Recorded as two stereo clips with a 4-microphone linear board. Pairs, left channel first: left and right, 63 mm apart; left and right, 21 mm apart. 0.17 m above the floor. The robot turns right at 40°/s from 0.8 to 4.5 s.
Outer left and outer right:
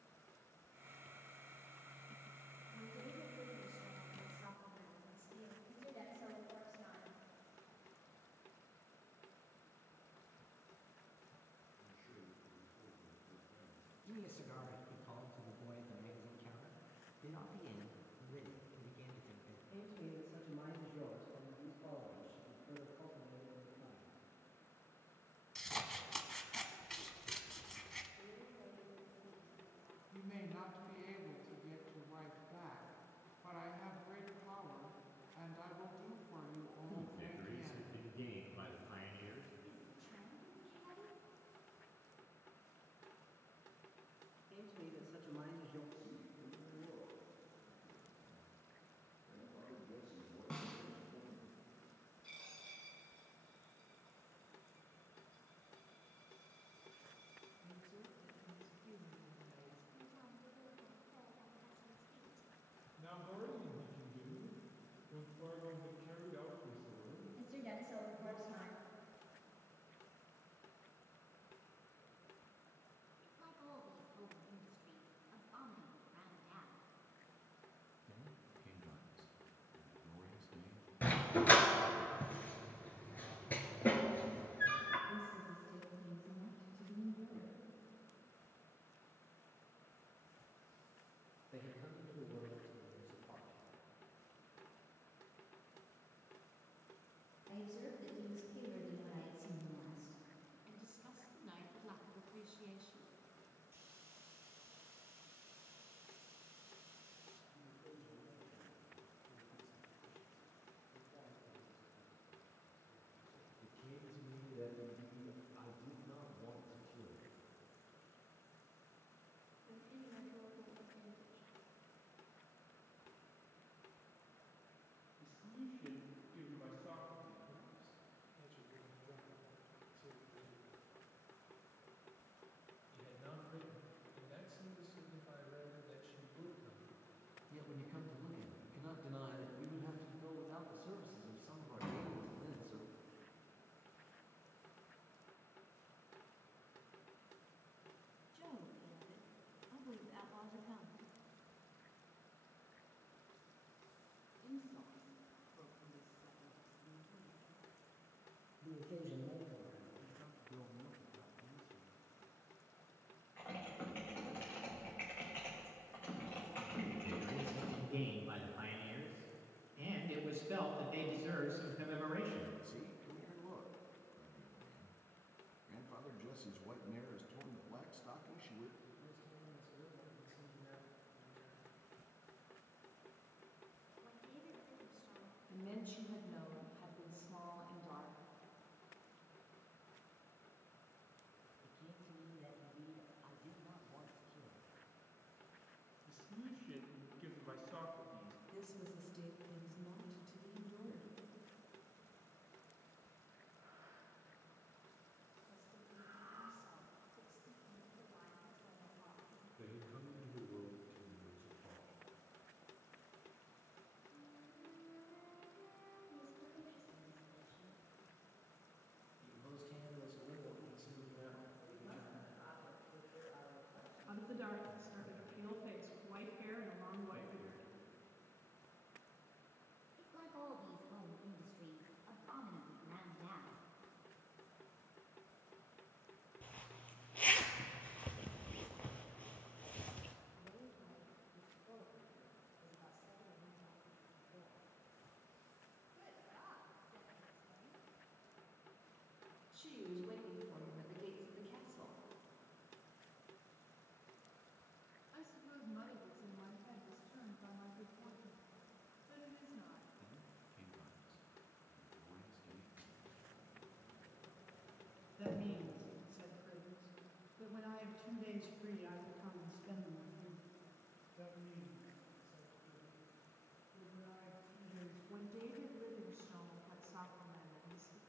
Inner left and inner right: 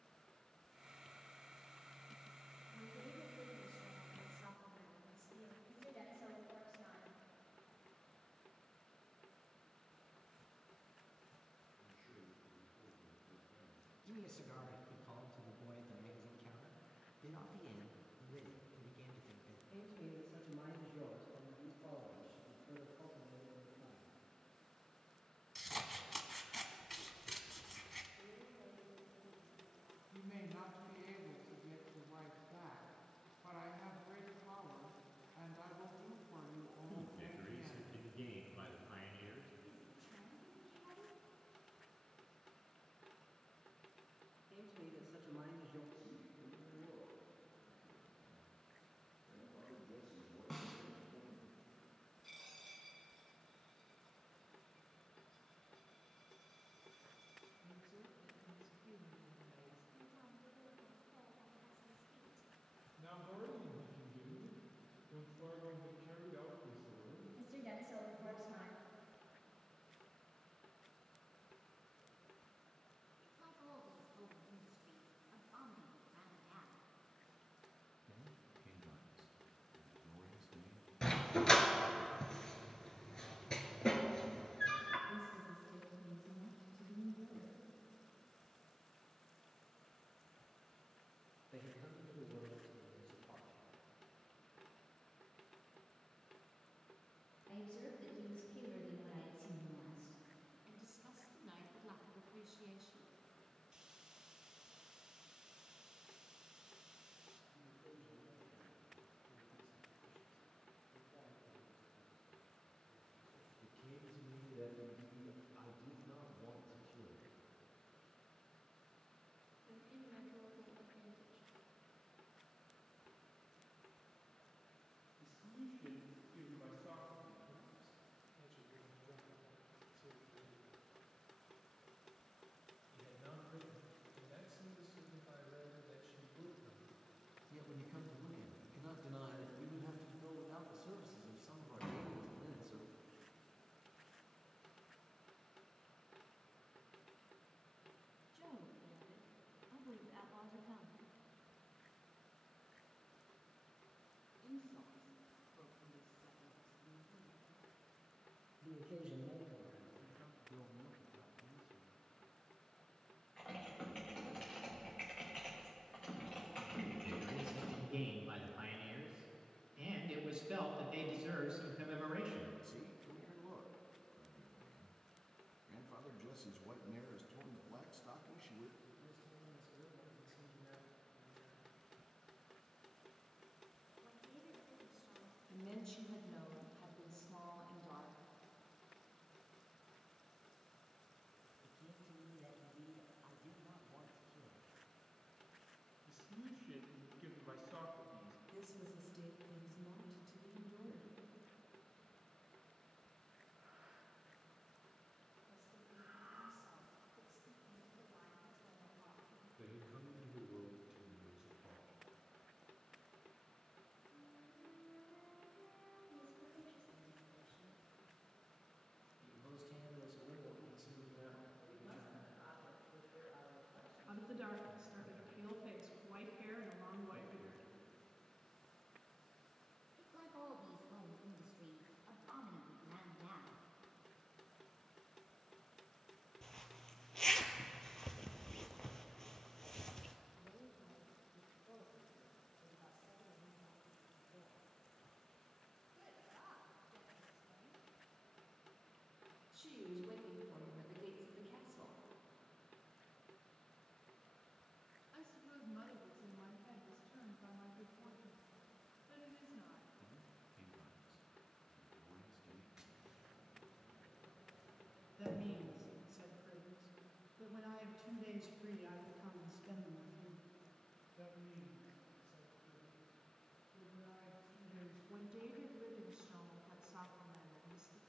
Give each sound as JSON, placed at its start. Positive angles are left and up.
{"t": 2.7, "sound": "a woman speaking", "azimuth_deg": 70, "distance_m": 2.5}
{"t": 5.7, "sound": "a woman speaking", "side_deg": 60, "distance_m": 4.0}
{"t": 11.8, "sound": "a man speaking", "side_deg": 60, "distance_m": 3.0}
{"t": 14.0, "sound": "a man speaking", "side_deg": 35, "distance_m": 1.4}
{"t": 19.7, "sound": "a man speaking", "side_deg": 45, "distance_m": 3.5}
{"t": 25.6, "sound": "scissors", "side_deg": 5, "distance_m": 0.8}
{"t": 28.2, "sound": "a woman speaking", "side_deg": 20, "distance_m": 4.0}
{"t": 30.1, "sound": "a woman speaking", "side_deg": 5, "distance_m": 1.7}
{"t": 36.9, "sound": "a man speaking", "side_deg": 50, "distance_m": 2.5}
{"t": 39.6, "sound": "a woman speaking", "side_deg": 0, "distance_m": 1.9}
{"t": 44.5, "sound": "a man speaking", "side_deg": -15, "distance_m": 1.9}
{"t": 45.9, "sound": "a man speaking", "side_deg": 60, "distance_m": 3.0}
{"t": 50.5, "sound": "a snare drum", "side_deg": 15, "distance_m": 1.1}
{"t": 52.2, "sound": "a dropped coin", "side_deg": 15, "distance_m": 2.5}
{"t": 57.6, "sound": "a woman speaking", "side_deg": -10, "distance_m": 2.0}
{"t": 59.9, "sound": "a woman speaking", "side_deg": 5, "distance_m": 1.5}
{"t": 63.0, "sound": "a man speaking", "side_deg": 0, "distance_m": 2.5}
{"t": 67.3, "sound": "a woman speaking", "side_deg": -10, "distance_m": 3.0}
{"t": 73.2, "sound": "a woman speaking", "side_deg": -20, "distance_m": 1.6}
{"t": 78.1, "sound": "a man speaking", "side_deg": -10, "distance_m": 1.1}
{"t": 81.0, "sound": "a dog barking", "side_deg": 30, "distance_m": 1.0}
{"t": 85.1, "sound": "a woman speaking", "side_deg": 25, "distance_m": 3.0}
{"t": 91.5, "sound": "a man speaking", "side_deg": 40, "distance_m": 3.5}
{"t": 97.5, "sound": "a woman speaking", "side_deg": 55, "distance_m": 4.0}
{"t": 100.7, "sound": "a woman speaking", "side_deg": -15, "distance_m": 1.6}
{"t": 103.7, "sound": "frying", "side_deg": -40, "distance_m": 1.1}
{"t": 107.5, "sound": "a man speaking", "side_deg": 65, "distance_m": 3.0}
{"t": 113.6, "sound": "a man speaking", "side_deg": 50, "distance_m": 1.9}
{"t": 119.7, "sound": "a woman speaking", "side_deg": -35, "distance_m": 1.3}
{"t": 125.2, "sound": "a man speaking", "side_deg": 20, "distance_m": 3.5}
{"t": 127.5, "sound": "a man speaking", "side_deg": 20, "distance_m": 3.5}
{"t": 132.9, "sound": "a man speaking", "side_deg": 5, "distance_m": 4.5}
{"t": 137.5, "sound": "a man speaking", "side_deg": -30, "distance_m": 1.7}
{"t": 141.8, "sound": "a door slam", "side_deg": 50, "distance_m": 2.5}
{"t": 148.3, "sound": "a woman speaking", "side_deg": -10, "distance_m": 1.1}
{"t": 154.4, "sound": "a woman speaking", "side_deg": 40, "distance_m": 1.5}
{"t": 158.6, "sound": "a man speaking", "side_deg": -50, "distance_m": 1.9}
{"t": 160.0, "sound": "a man speaking", "side_deg": -15, "distance_m": 1.2}
{"t": 163.4, "sound": "typing on a keyboard", "side_deg": 35, "distance_m": 2.5}
{"t": 166.8, "sound": "a man speaking", "side_deg": -40, "distance_m": 2.0}
{"t": 172.6, "sound": "a man speaking", "side_deg": 20, "distance_m": 1.0}
{"t": 178.8, "sound": "a man speaking", "side_deg": 30, "distance_m": 2.5}
{"t": 184.0, "sound": "a woman speaking", "side_deg": -15, "distance_m": 1.3}
{"t": 185.5, "sound": "a woman speaking", "side_deg": 25, "distance_m": 1.6}
{"t": 191.6, "sound": "a man speaking", "side_deg": -20, "distance_m": 1.1}
{"t": 196.1, "sound": "a man speaking", "side_deg": -15, "distance_m": 1.6}
{"t": 198.5, "sound": "a woman speaking", "side_deg": 10, "distance_m": 1.5}
{"t": 203.6, "sound": "breathing", "side_deg": -60, "distance_m": 1.3}
{"t": 205.5, "sound": "a woman speaking", "side_deg": 5, "distance_m": 3.0}
{"t": 209.6, "sound": "a man speaking", "side_deg": -30, "distance_m": 2.0}
{"t": 214.1, "sound": "a flute", "side_deg": 15, "distance_m": 2.0}
{"t": 216.1, "sound": "a woman speaking", "side_deg": 60, "distance_m": 4.5}
{"t": 219.2, "sound": "a man speaking", "side_deg": 10, "distance_m": 4.0}
{"t": 221.6, "sound": "a woman speaking", "side_deg": 40, "distance_m": 3.5}
{"t": 224.1, "sound": "a woman speaking", "side_deg": -40, "distance_m": 1.8}
{"t": 230.0, "sound": "a woman speaking", "side_deg": -25, "distance_m": 1.5}
{"t": 236.4, "sound": "a zipper", "side_deg": 25, "distance_m": 0.7}
{"t": 240.3, "sound": "a woman speaking", "side_deg": 50, "distance_m": 3.0}
{"t": 245.9, "sound": "a woman speaking", "side_deg": -30, "distance_m": 1.7}
{"t": 249.5, "sound": "a woman speaking", "side_deg": -5, "distance_m": 3.0}
{"t": 255.1, "sound": "a woman speaking", "side_deg": 50, "distance_m": 1.7}
{"t": 260.0, "sound": "a man speaking", "side_deg": 10, "distance_m": 1.4}
{"t": 262.8, "sound": "tapping", "side_deg": -25, "distance_m": 1.3}
{"t": 265.2, "sound": "a man speaking", "side_deg": -20, "distance_m": 1.8}
{"t": 271.2, "sound": "a man speaking", "side_deg": 60, "distance_m": 3.5}
{"t": 275.1, "sound": "a woman speaking", "side_deg": -40, "distance_m": 1.6}